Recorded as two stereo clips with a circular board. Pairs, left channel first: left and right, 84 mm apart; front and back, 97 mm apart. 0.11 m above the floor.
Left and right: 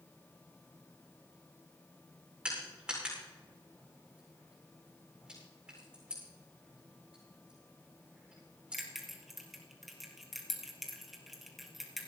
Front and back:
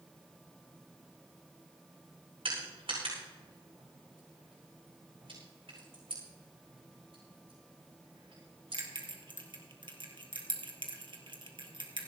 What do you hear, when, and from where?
2.5 s crushing: 170° right, 8.5 m
8.7 s a bell: straight behind, 3 m